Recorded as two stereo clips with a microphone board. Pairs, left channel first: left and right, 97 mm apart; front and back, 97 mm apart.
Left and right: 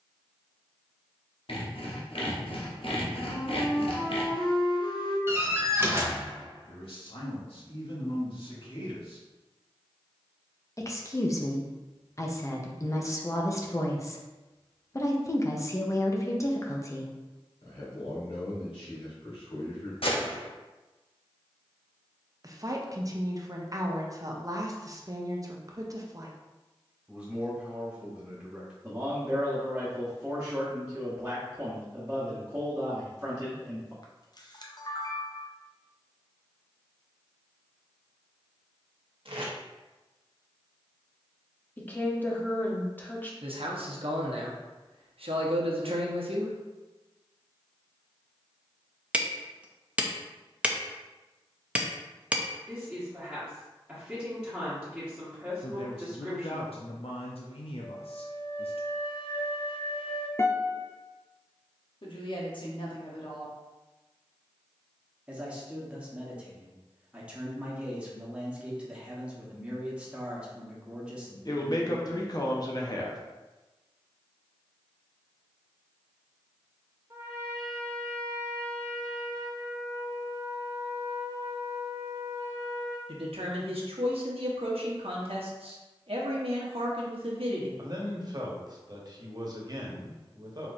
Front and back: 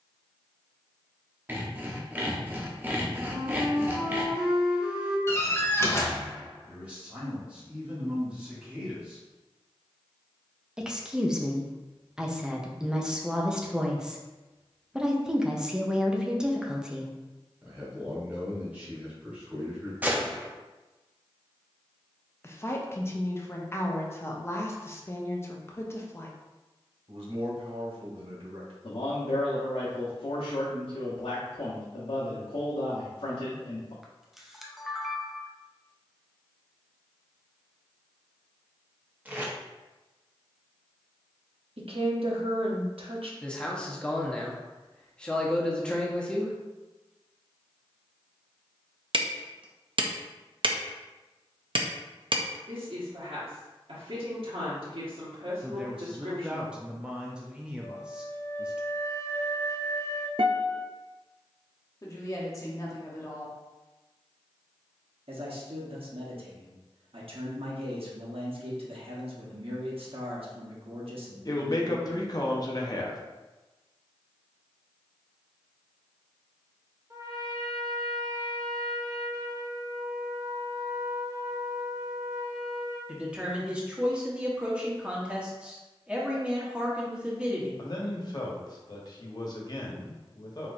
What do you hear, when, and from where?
1.5 s sawing: 110° left, 0.8 m
3.2 s a flute: 100° left, 1.0 m
5.3 s a door slam: 40° right, 0.8 m
6.7 s a man speaking: 105° left, 2 m
10.8 s a woman speaking: 105° left, 0.7 m
17.6 s a man speaking: 105° left, 1.6 m
20.0 s a gunshot: 110° left, 0.8 m
22.4 s a woman speaking: 50° right, 0.7 m
27.1 s a man speaking: 165° right, 1.5 m
28.8 s a man speaking: 15° right, 1.0 m
34.0 s a camera shutter: 95° left, 0.6 m
39.2 s tape being pulled: 105° right, 1.0 m
41.8 s a woman speaking: 160° left, 1.0 m
43.4 s a man speaking: 80° right, 0.9 m
49.1 s hammering: 165° right, 0.5 m
52.7 s a woman speaking: 170° right, 1.4 m
55.6 s a man speaking: 100° left, 0.5 m
57.8 s a flute: 65° left, 0.5 m
60.4 s a guitar: 150° left, 0.5 m
62.0 s a woman speaking: 55° left, 1.0 m
65.3 s a man speaking: 170° right, 1.2 m
71.5 s a man speaking: 45° left, 0.9 m
77.1 s a trumpet: 140° right, 0.8 m
83.1 s a man speaking: 100° right, 1.2 m
87.8 s a man speaking: 45° right, 1.2 m